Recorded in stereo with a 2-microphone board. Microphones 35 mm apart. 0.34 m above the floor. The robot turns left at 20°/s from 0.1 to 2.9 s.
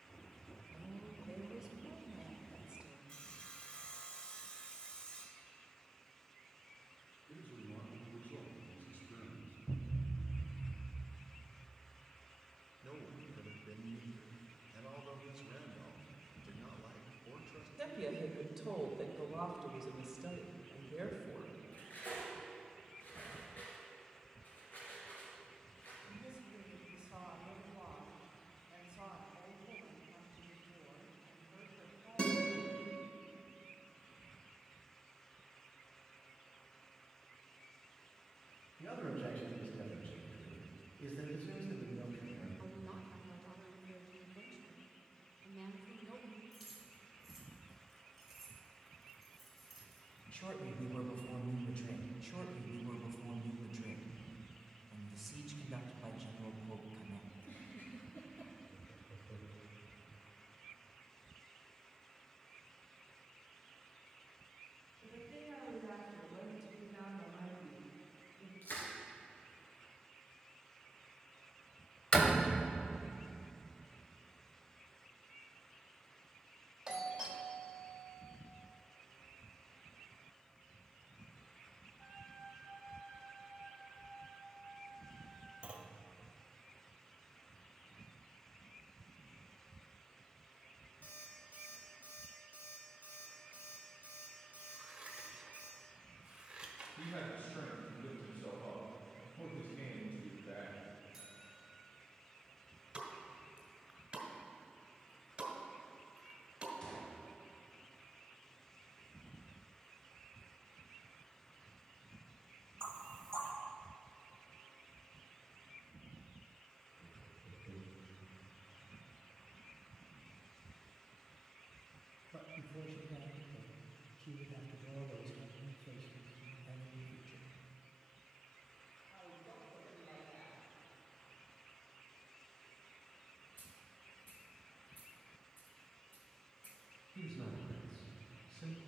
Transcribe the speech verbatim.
Oh, there was one man that story. Here's a remarkable result of this experiment. No one could have been neither, and although Miss Randolph did not like or trust... Sepia had been told that Galofta was in the study, and therefore... In this dream, he saw a little walk, and saw an old woman come to the door, and heard her call. The other objection to this definition is that it assumes that we don't care. I will not have my daughter repair to invention. A man from nobody. Shortly we were before New Madrid. Shortly we were before New Madrid. And the siege conducted by General Pope Canet. The day I was after went to be found on my feet. He had the strength to lift himself up and point his hand into his back. But before she got to the she would have to draw those ugly faces and in the future. Oh, don't put it like that. He's not a prince. Simply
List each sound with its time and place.
0.7 s a woman speaking: 10° right, 0.9 m; by 3.0 s 55° right, 0.9 m
3.1 s sawing: 30° left (ahead or behind), 0.7 m
7.3 s a man speaking: 65° left (ahead or behind), 2.5 m
9.7 s a thud: 15° left (ahead or behind), 0.7 m
12.8 s a man speaking: 10° right (ahead or behind), 0.9 m
17.8 s a woman speaking: 10° right (ahead or behind), 1.0 m
21.7 s cutlery clinking: 55° left (ahead or behind), 3 m
26.0 s a woman speaking: 30° right (ahead or behind), 1.1 m
32.2 s a guitar: 25° left (ahead or behind), 2.0 m
38.8 s a man speaking: 45° left (ahead or behind), 2.5 m
42.6 s a woman speaking: 5° left (ahead or behind), 0.9 m
46.5 s keys jangling: centre (ahead or behind), 1.8 m
50.3 s a man speaking: 40° left (ahead or behind), 1.1 m
52.2 s a man speaking: centre (ahead or behind), 1.0 m
57.3 s a giggle: 80° left, 2.5 m
58.7 s laughter: 20° left (ahead or behind), 1.1 m
65.0 s a woman speaking: 5° right (ahead or behind), 3 m
68.6 s crushing: 70° left (ahead or behind), 2.5 m
72.1 s a door slam: 25° left (ahead or behind), 1.0 m
76.9 s a doorbell: 20° right (ahead or behind), 1.3 m
82.0 s a trumpet: 10° left (ahead or behind), 2.5 m
85.6 s a clunk: 35° right (ahead or behind), 0.8 m
91.0 s an alarm clock: 60° left (ahead or behind), 1.8 m
94.7 s scissors: 25° right (ahead or behind), 1.4 m
97.0 s a man speaking: 50° left (ahead or behind), 2 m
101.1 s a buzzer: 15° right (ahead or behind), 2.0 m
102.9 s a pop: 30° right (ahead or behind), 1.8 m
106.8 s a gunshot: 20° left (ahead or behind), 1.1 m
112.8 s knocking: 30° left (ahead or behind), 1.6 m
117.0 s laughter: 45° left (ahead or behind), 1.7 m
122.3 s a man speaking: 15° left (ahead or behind), 1.0 m
129.1 s a man speaking: 45° left (ahead or behind), 3 m
133.6 s a dropped coin: 65° left (ahead or behind), 1.7 m
137.2 s a man speaking: 25° left (ahead or behind), 1.4 m